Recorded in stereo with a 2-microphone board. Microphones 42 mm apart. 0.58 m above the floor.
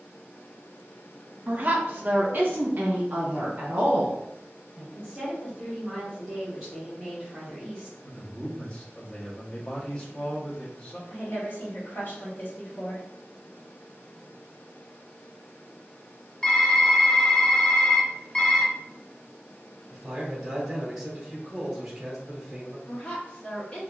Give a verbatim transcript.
Perhaps there isn't any other at all. Instead of the thirty miles a day which they had made farther east. The movements of the heavenly bodies fall within some. I had never seen her crushed like this before. The fire had died down except a few coals which cast but a faint light. Perhaps there is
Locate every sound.
1.5 s a woman speaking: 40° right (ahead or behind), 0.8 m
4.9 s a woman speaking: 5° right (ahead or behind), 1.8 m
8.0 s a man speaking: 20° left (ahead or behind), 1.1 m
11.1 s a woman speaking: 55° left (ahead or behind), 1.7 m
16.4 s typing on a keyboard: 20° left (ahead or behind), 0.7 m
19.9 s a man speaking: 15° right (ahead or behind), 1.5 m
22.9 s a woman speaking: 25° left (ahead or behind), 1.1 m